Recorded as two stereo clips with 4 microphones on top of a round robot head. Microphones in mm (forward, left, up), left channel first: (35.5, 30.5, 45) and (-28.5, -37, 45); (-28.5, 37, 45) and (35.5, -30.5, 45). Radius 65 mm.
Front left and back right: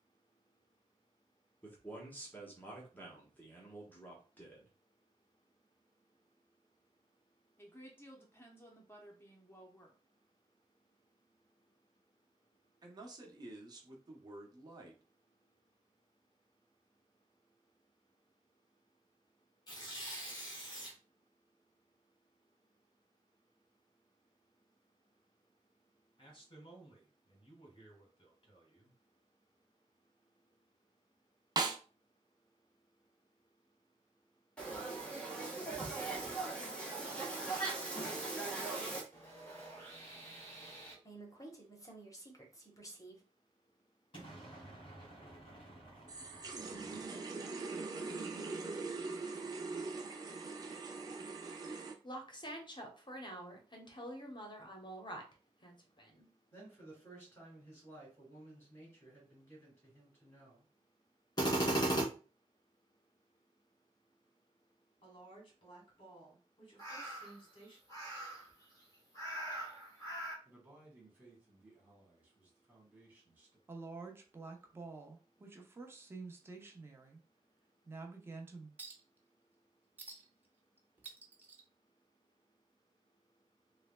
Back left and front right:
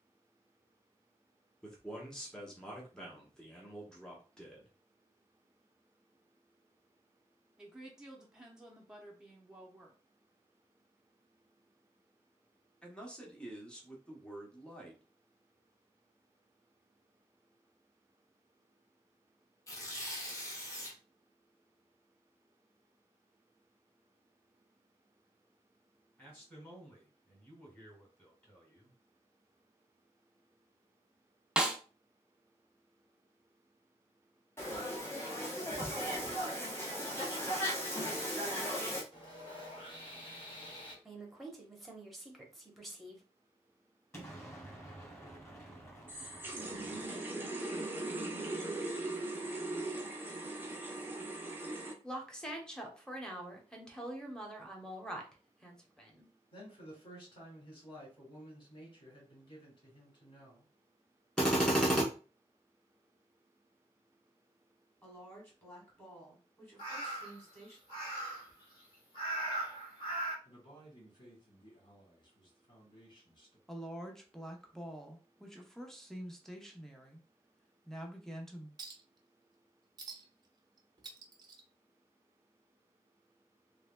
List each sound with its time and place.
1.6 s a man speaking: 65° left, 1.0 m
7.6 s a woman speaking: 25° left, 0.7 m
12.8 s a man speaking: 150° right, 1.0 m
19.7 s tearing paper: 85° left, 1.4 m
26.2 s a man speaking: 70° left, 2 m
31.6 s a snare drum: 125° right, 0.6 m
34.6 s frying: 115° left, 1.3 m
39.1 s sawing: 110° left, 1.7 m
41.0 s a woman speaking: 45° left, 1.2 m
44.1 s an explosion: 70° left, 2 m
46.1 s a running tap: 110° right, 0.8 m
52.0 s a woman speaking: 55° left, 1.0 m
56.5 s a man speaking: 110° left, 2.5 m
61.4 s a drill: 55° left, 1.8 m
65.0 s a woman speaking: 65° left, 2.0 m
66.8 s a bird: 95° left, 2.0 m
70.5 s a man speaking: 150° left, 1.4 m
73.7 s a woman speaking: 145° right, 0.8 m
78.8 s a clink: 70° right, 0.8 m